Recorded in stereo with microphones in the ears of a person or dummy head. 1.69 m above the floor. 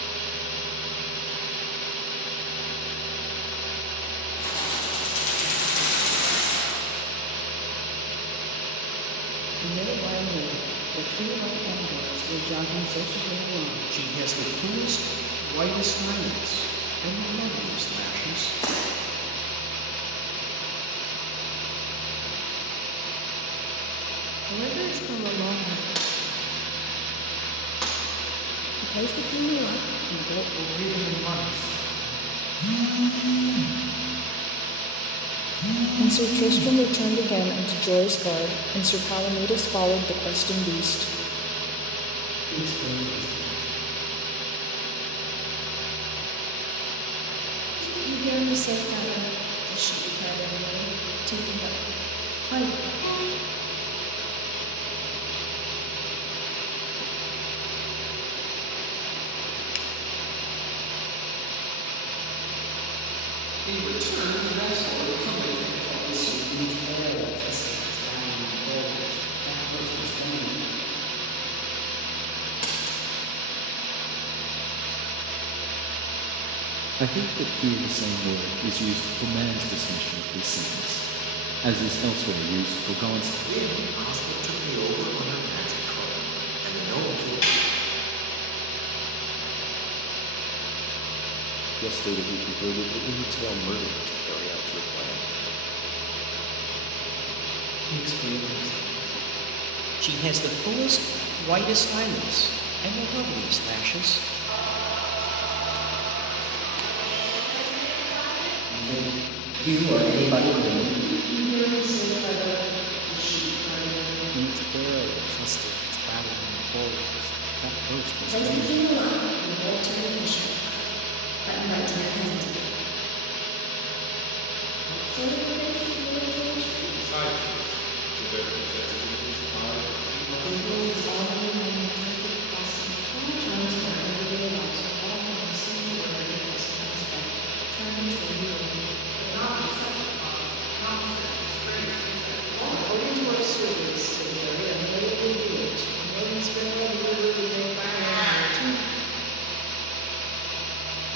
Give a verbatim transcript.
While later, the three white androids were jogging sociably along. She has the thinnest, whitest nails and the loveliest lashes. However, it's come a long way. The place between the rock and the boat will breathe in months. And Sir Tristram returned again unto Joyous Gard, and Sir Palomides followed the questing beast. It is plain as Didn't you hear me say, Father? The sheep cried angrily, taking up quite a A returned vessel from the capital. The sheep needs air electricity to ride on the boat. That goes for Spain. I think that here the same word is used for man's distinction of this sentence, as is elsewhere used for God's. Then Ozma took me over on her magic cart, and the gnome king. Yes, David, we can hear you, but we need to know murder to carry out your plan. He explained himself. She has the fullest, whitest eyelids and the loveliest lashes. You or anybody really? You hear me say, Father? The sheep cried angrily. He needs air electricity to battle on the bulwarks. That boast was Place between the rock and the bolt turned efficient. But right to hand. What sort of a face is Lord George? Sideways, so that it projects to his five feet long. The world is already one perfect crossing. How many times in our everyday lives do we all from a single word and custom expect turn into a new meaning? But not with such a cause. Nonsense, disgrace, insult. According to our surveys, it is very unlikely to do it. The millions spent by the river would make back and more too.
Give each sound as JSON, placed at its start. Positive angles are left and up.
{"t": 4.4, "sound": "keys jangling", "side_deg": 10, "distance_m": 1.3}
{"t": 9.6, "sound": "a woman speaking", "side_deg": -25, "distance_m": 1.1}
{"t": 13.9, "sound": "a man speaking", "side_deg": -75, "distance_m": 1.3}
{"t": 18.6, "sound": "breaking glass", "side_deg": 25, "distance_m": 3.5}
{"t": 24.5, "sound": "a woman speaking", "side_deg": -40, "distance_m": 1.1}
{"t": 25.9, "sound": "a drawer", "side_deg": 10, "distance_m": 1.7}
{"t": 28.8, "sound": "a woman speaking", "side_deg": 60, "distance_m": 0.5}
{"t": 30.6, "sound": "a man speaking", "side_deg": 5, "distance_m": 1.4}
{"t": 32.6, "sound": "a phone buzzing", "side_deg": 70, "distance_m": 1.2}
{"t": 36.0, "sound": "a woman speaking", "side_deg": 15, "distance_m": 0.6}
{"t": 42.5, "sound": "a man speaking", "side_deg": 30, "distance_m": 4.5}
{"t": 47.8, "sound": "a woman speaking", "side_deg": -70, "distance_m": 1.8}
{"t": 53.0, "sound": "a violin", "side_deg": 45, "distance_m": 1.2}
{"t": 59.8, "sound": "a finger snap", "side_deg": 65, "distance_m": 0.7}
{"t": 63.6, "sound": "a man speaking", "side_deg": -50, "distance_m": 2.0}
{"t": 66.5, "sound": "a man speaking", "side_deg": 70, "distance_m": 3.5}
{"t": 72.6, "sound": "crumpling", "side_deg": 45, "distance_m": 1.7}
{"t": 77.0, "sound": "a man speaking", "side_deg": -55, "distance_m": 0.5}
{"t": 83.4, "sound": "a man speaking", "side_deg": -70, "distance_m": 1.6}
{"t": 87.4, "sound": "a snare drum", "side_deg": 65, "distance_m": 3.5}
{"t": 91.8, "sound": "a man speaking", "side_deg": 20, "distance_m": 0.5}
{"t": 97.9, "sound": "a man speaking", "side_deg": 50, "distance_m": 1.7}
{"t": 100.0, "sound": "a man speaking", "side_deg": -55, "distance_m": 0.9}
{"t": 104.5, "sound": "singing", "side_deg": -70, "distance_m": 0.8}
{"t": 108.7, "sound": "a man speaking", "side_deg": -10, "distance_m": 2.5}
{"t": 111.0, "sound": "a woman speaking", "side_deg": 30, "distance_m": 3.5}
{"t": 114.3, "sound": "a man speaking", "side_deg": -55, "distance_m": 0.6}
{"t": 118.2, "sound": "a woman speaking", "side_deg": 50, "distance_m": 3.0}
{"t": 124.9, "sound": "a woman speaking", "side_deg": 40, "distance_m": 1.2}
{"t": 127.0, "sound": "a man speaking", "side_deg": 40, "distance_m": 1.6}
{"t": 130.4, "sound": "a woman speaking", "side_deg": 25, "distance_m": 3.0}
{"t": 133.1, "sound": "a woman speaking", "side_deg": 20, "distance_m": 4.0}
{"t": 139.2, "sound": "a woman speaking", "side_deg": 65, "distance_m": 4.5}
{"t": 142.7, "sound": "a woman speaking", "side_deg": -60, "distance_m": 2.5}
{"t": 147.8, "sound": "a cat meowing", "side_deg": 5, "distance_m": 3.5}